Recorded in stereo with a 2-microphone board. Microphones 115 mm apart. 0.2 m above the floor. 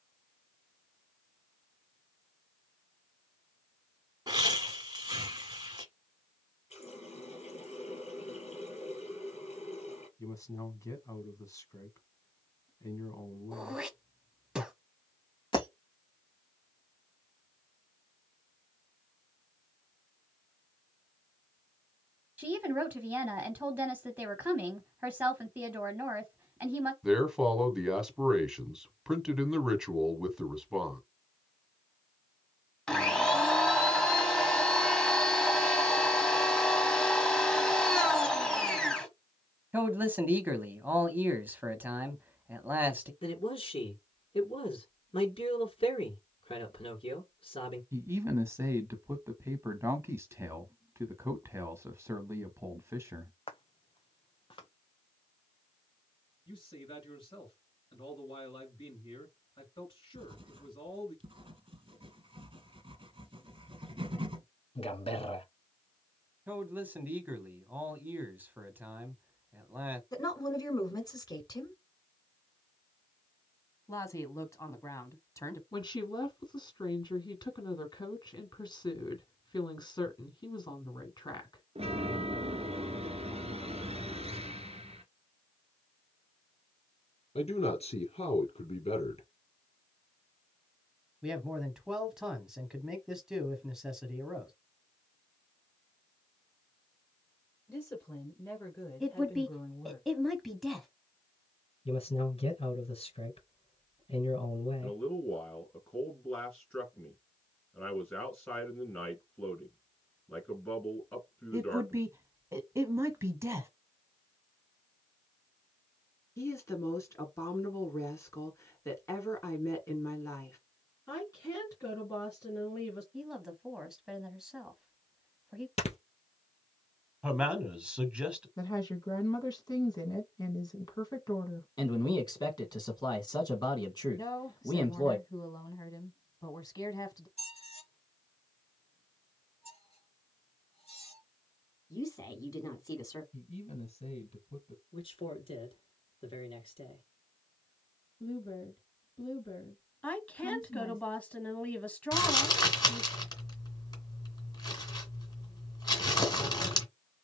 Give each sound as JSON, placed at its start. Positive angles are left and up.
{"t": 4.3, "sound": "laughter", "side_deg": -40, "distance_m": 1.5}
{"t": 6.7, "sound": "a running tap", "side_deg": 70, "distance_m": 3.0}
{"t": 10.2, "sound": "a man speaking", "side_deg": 30, "distance_m": 1.5}
{"t": 13.5, "sound": "throat clearing", "side_deg": -10, "distance_m": 0.8}
{"t": 15.5, "sound": "breaking glass", "side_deg": 45, "distance_m": 2.0}
{"t": 22.4, "sound": "a woman speaking", "side_deg": -15, "distance_m": 1.1}
{"t": 27.0, "sound": "a man speaking", "side_deg": -5, "distance_m": 1.1}
{"t": 32.9, "sound": "a blender", "side_deg": 5, "distance_m": 1.3}
{"t": 39.7, "sound": "a man speaking", "side_deg": -15, "distance_m": 1.0}
{"t": 43.2, "sound": "a man speaking", "side_deg": 50, "distance_m": 3.0}
{"t": 47.9, "sound": "a man speaking", "side_deg": -25, "distance_m": 1.2}
{"t": 53.5, "sound": "footsteps", "side_deg": 55, "distance_m": 0.9}
{"t": 56.5, "sound": "a man speaking", "side_deg": 45, "distance_m": 3.0}
{"t": 60.1, "sound": "writing", "side_deg": -50, "distance_m": 1.0}
{"t": 64.8, "sound": "a man speaking", "side_deg": 55, "distance_m": 2.0}
{"t": 66.5, "sound": "a man speaking", "side_deg": -15, "distance_m": 1.0}
{"t": 70.1, "sound": "a woman speaking", "side_deg": 35, "distance_m": 1.7}
{"t": 73.9, "sound": "a woman speaking", "side_deg": 25, "distance_m": 1.2}
{"t": 75.7, "sound": "a woman speaking", "side_deg": 40, "distance_m": 1.9}
{"t": 81.8, "sound": "a chime", "side_deg": -65, "distance_m": 0.9}
{"t": 87.3, "sound": "a man speaking", "side_deg": 65, "distance_m": 3.0}
{"t": 91.2, "sound": "a man speaking", "side_deg": -5, "distance_m": 1.0}
{"t": 97.7, "sound": "a woman speaking", "side_deg": 20, "distance_m": 3.0}
{"t": 99.0, "sound": "a woman speaking", "side_deg": 0, "distance_m": 1.0}
{"t": 101.8, "sound": "a man speaking", "side_deg": 60, "distance_m": 3.0}
{"t": 104.8, "sound": "a man speaking", "side_deg": 15, "distance_m": 2.5}
{"t": 111.5, "sound": "a woman speaking", "side_deg": -25, "distance_m": 1.3}
{"t": 116.4, "sound": "a woman speaking", "side_deg": 25, "distance_m": 2.5}
{"t": 121.1, "sound": "a woman speaking", "side_deg": 25, "distance_m": 2.5}
{"t": 123.1, "sound": "a woman speaking", "side_deg": -5, "distance_m": 1.3}
{"t": 125.8, "sound": "snoring", "side_deg": 75, "distance_m": 1.3}
{"t": 127.2, "sound": "a man speaking", "side_deg": -10, "distance_m": 1.2}
{"t": 128.6, "sound": "a woman speaking", "side_deg": 35, "distance_m": 2.0}
{"t": 131.8, "sound": "a man speaking", "side_deg": 35, "distance_m": 2.0}
{"t": 134.2, "sound": "a woman speaking", "side_deg": 35, "distance_m": 1.1}
{"t": 137.4, "sound": "a squeak", "side_deg": 60, "distance_m": 1.8}
{"t": 141.9, "sound": "a woman speaking", "side_deg": 30, "distance_m": 1.6}
{"t": 143.3, "sound": "a man speaking", "side_deg": 60, "distance_m": 3.0}
{"t": 144.9, "sound": "a man speaking", "side_deg": 50, "distance_m": 2.5}
{"t": 148.2, "sound": "a woman speaking", "side_deg": 40, "distance_m": 3.0}
{"t": 150.0, "sound": "a woman speaking", "side_deg": 10, "distance_m": 1.3}
{"t": 152.1, "sound": "crumpling", "side_deg": 35, "distance_m": 2.0}